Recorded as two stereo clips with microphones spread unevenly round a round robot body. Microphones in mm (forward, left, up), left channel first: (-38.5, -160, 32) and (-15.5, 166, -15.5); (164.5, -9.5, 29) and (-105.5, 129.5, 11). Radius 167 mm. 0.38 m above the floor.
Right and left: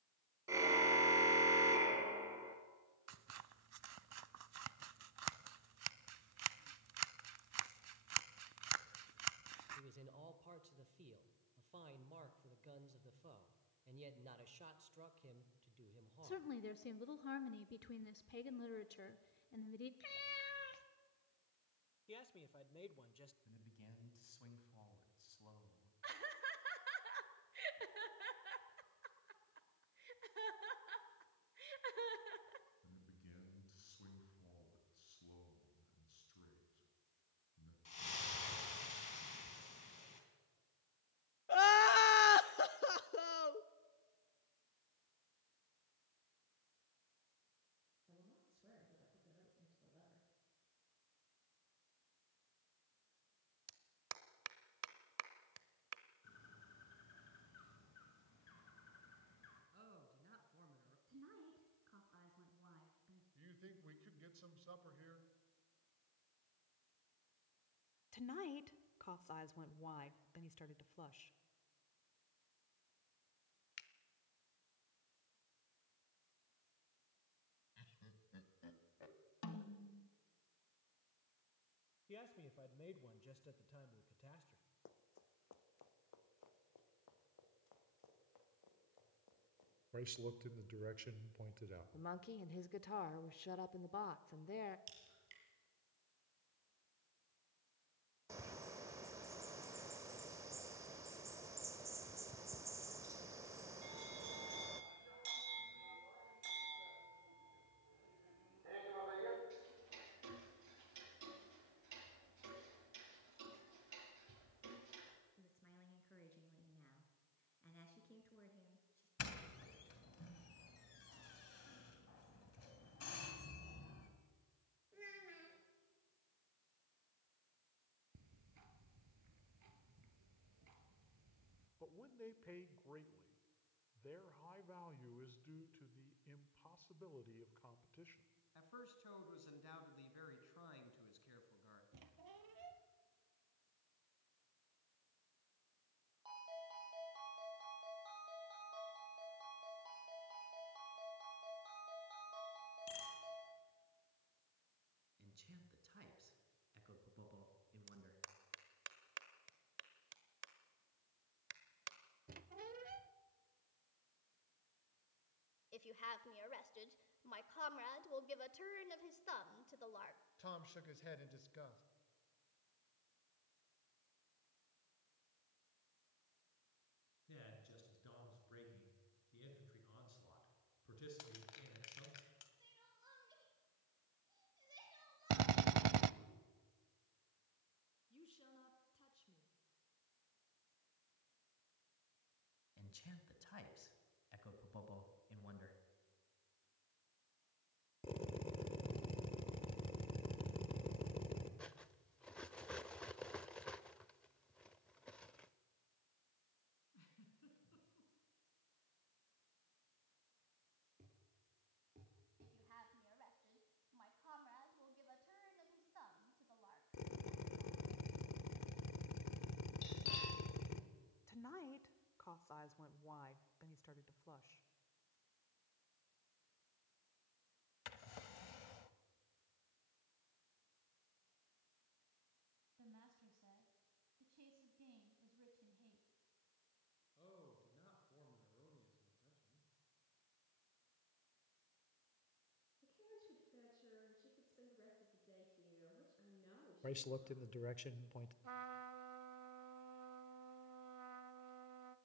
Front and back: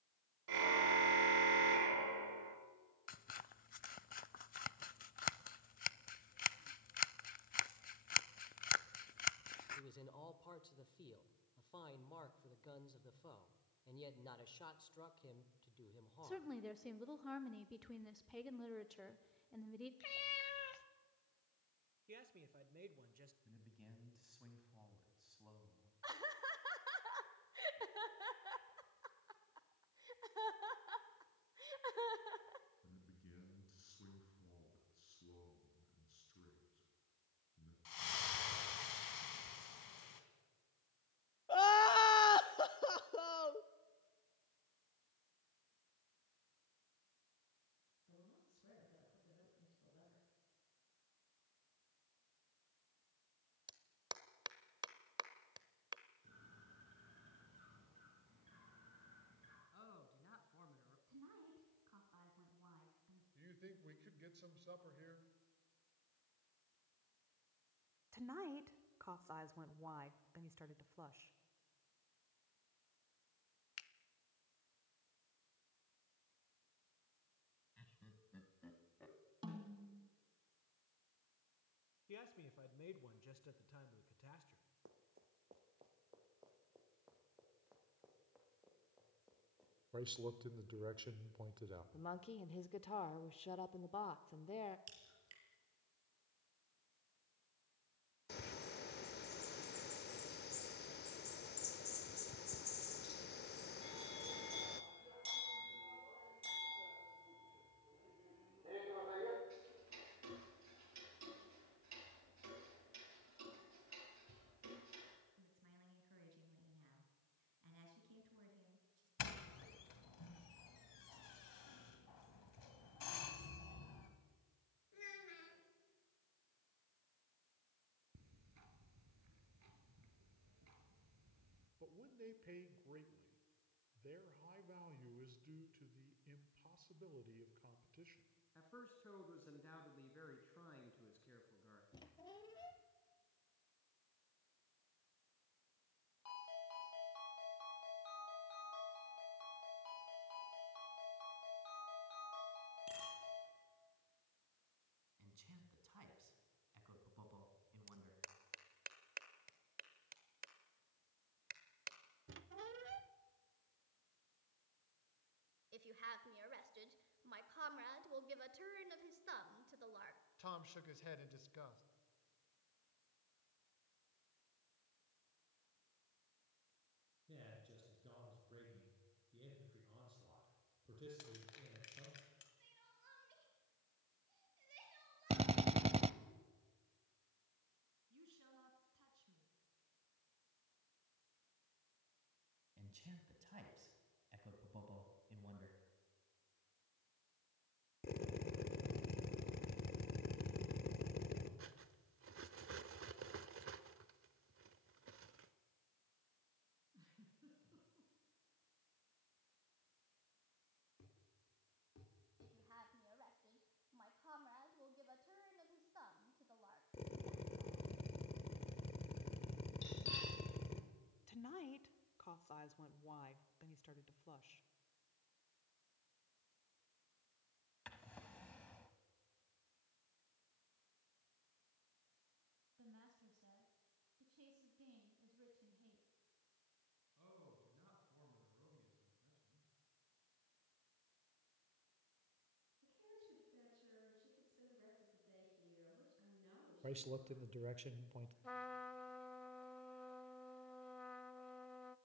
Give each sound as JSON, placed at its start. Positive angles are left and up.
{"t": 0.5, "sound": "a car horn", "azimuth_deg": 165, "distance_m": 3.5}
{"t": 3.1, "sound": "scissors", "azimuth_deg": 40, "distance_m": 0.5}
{"t": 9.8, "sound": "a man speaking", "azimuth_deg": 45, "distance_m": 1.7}
{"t": 16.2, "sound": "a woman speaking", "azimuth_deg": -125, "distance_m": 1.0}
{"t": 20.0, "sound": "a cat meowing", "azimuth_deg": -30, "distance_m": 1.2}
{"t": 22.1, "sound": "a man speaking", "azimuth_deg": -170, "distance_m": 1.1}
{"t": 23.4, "sound": "a man speaking", "azimuth_deg": -120, "distance_m": 3.5}
{"t": 26.0, "sound": "laughter", "azimuth_deg": 90, "distance_m": 1.7}
{"t": 32.8, "sound": "a man speaking", "azimuth_deg": -80, "distance_m": 6.0}
{"t": 37.9, "sound": "a splash", "azimuth_deg": -20, "distance_m": 3.5}
{"t": 41.5, "sound": "crying", "azimuth_deg": -85, "distance_m": 0.6}
{"t": 48.1, "sound": "a woman speaking", "azimuth_deg": 0, "distance_m": 8.0}
{"t": 53.7, "sound": "a clap", "azimuth_deg": 80, "distance_m": 1.2}
{"t": 56.2, "sound": "a bird", "azimuth_deg": -135, "distance_m": 6.5}
{"t": 59.7, "sound": "a man speaking", "azimuth_deg": 25, "distance_m": 3.5}
{"t": 61.1, "sound": "a woman speaking", "azimuth_deg": 135, "distance_m": 4.0}
{"t": 63.4, "sound": "a man speaking", "azimuth_deg": 110, "distance_m": 2.0}
{"t": 68.1, "sound": "a woman speaking", "azimuth_deg": -150, "distance_m": 0.9}
{"t": 73.8, "sound": "a finger snap", "azimuth_deg": -40, "distance_m": 0.9}
{"t": 77.8, "sound": "laughter", "azimuth_deg": -115, "distance_m": 2.5}
{"t": 79.4, "sound": "a snare drum", "azimuth_deg": -130, "distance_m": 2.0}
{"t": 82.1, "sound": "a man speaking", "azimuth_deg": -20, "distance_m": 1.2}
{"t": 84.8, "sound": "running footsteps", "azimuth_deg": -150, "distance_m": 1.6}
{"t": 89.9, "sound": "a man speaking", "azimuth_deg": 95, "distance_m": 1.4}
{"t": 91.9, "sound": "a woman speaking", "azimuth_deg": -70, "distance_m": 0.8}
{"t": 94.9, "sound": "a crack", "azimuth_deg": 110, "distance_m": 4.5}
{"t": 98.3, "sound": "a bird", "azimuth_deg": 20, "distance_m": 1.2}
{"t": 103.8, "sound": "a bell", "azimuth_deg": 80, "distance_m": 9.0}
{"t": 109.5, "sound": "ticking", "azimuth_deg": 120, "distance_m": 6.5}
{"t": 115.4, "sound": "a woman speaking", "azimuth_deg": 180, "distance_m": 5.5}
{"t": 119.2, "sound": "a doorbell", "azimuth_deg": -45, "distance_m": 3.0}
{"t": 124.9, "sound": "a child speaking", "azimuth_deg": 0, "distance_m": 5.5}
{"t": 128.2, "sound": "ticking", "azimuth_deg": 120, "distance_m": 3.0}
{"t": 131.8, "sound": "a man speaking", "azimuth_deg": 175, "distance_m": 1.6}
{"t": 138.6, "sound": "a man speaking", "azimuth_deg": -110, "distance_m": 3.5}
{"t": 141.9, "sound": "a squeak", "azimuth_deg": 50, "distance_m": 2.0}
{"t": 146.2, "sound": "a ringtone", "azimuth_deg": 10, "distance_m": 7.0}
{"t": 152.9, "sound": "a bicycle bell", "azimuth_deg": -120, "distance_m": 8.0}
{"t": 155.2, "sound": "a man speaking", "azimuth_deg": 145, "distance_m": 3.5}
{"t": 157.9, "sound": "a clap", "azimuth_deg": 110, "distance_m": 1.4}
{"t": 162.3, "sound": "a squeak", "azimuth_deg": 130, "distance_m": 0.7}
{"t": 165.7, "sound": "a woman speaking", "azimuth_deg": -165, "distance_m": 1.3}
{"t": 170.4, "sound": "a man speaking", "azimuth_deg": -35, "distance_m": 1.5}
{"t": 177.3, "sound": "a man speaking", "azimuth_deg": -130, "distance_m": 6.5}
{"t": 181.2, "sound": "crushing", "azimuth_deg": -85, "distance_m": 2.5}
{"t": 182.6, "sound": "crying", "azimuth_deg": 165, "distance_m": 4.0}
{"t": 185.3, "sound": "a drill", "azimuth_deg": 80, "distance_m": 0.7}
{"t": 188.1, "sound": "a woman speaking", "azimuth_deg": -170, "distance_m": 4.0}
{"t": 192.8, "sound": "a man speaking", "azimuth_deg": -140, "distance_m": 2.5}
{"t": 198.0, "sound": "a drill", "azimuth_deg": -20, "distance_m": 1.5}
{"t": 201.6, "sound": "cutlery clinking", "azimuth_deg": 170, "distance_m": 0.9}
{"t": 206.9, "sound": "a giggle", "azimuth_deg": -130, "distance_m": 5.5}
{"t": 211.0, "sound": "a thud", "azimuth_deg": 15, "distance_m": 7.0}
{"t": 212.4, "sound": "a woman speaking", "azimuth_deg": 75, "distance_m": 2.0}
{"t": 216.9, "sound": "a drill", "azimuth_deg": -95, "distance_m": 1.3}
{"t": 219.8, "sound": "cutlery clinking", "azimuth_deg": -85, "distance_m": 7.0}
{"t": 221.3, "sound": "a woman speaking", "azimuth_deg": -5, "distance_m": 1.0}
{"t": 227.8, "sound": "a drawer", "azimuth_deg": -115, "distance_m": 1.2}
{"t": 232.8, "sound": "a woman speaking", "azimuth_deg": 120, "distance_m": 2.5}
{"t": 237.2, "sound": "a man speaking", "azimuth_deg": -170, "distance_m": 5.5}
{"t": 242.8, "sound": "a woman speaking", "azimuth_deg": -175, "distance_m": 6.5}
{"t": 246.8, "sound": "a man speaking", "azimuth_deg": -160, "distance_m": 1.0}
{"t": 248.4, "sound": "a trumpet", "azimuth_deg": 60, "distance_m": 1.0}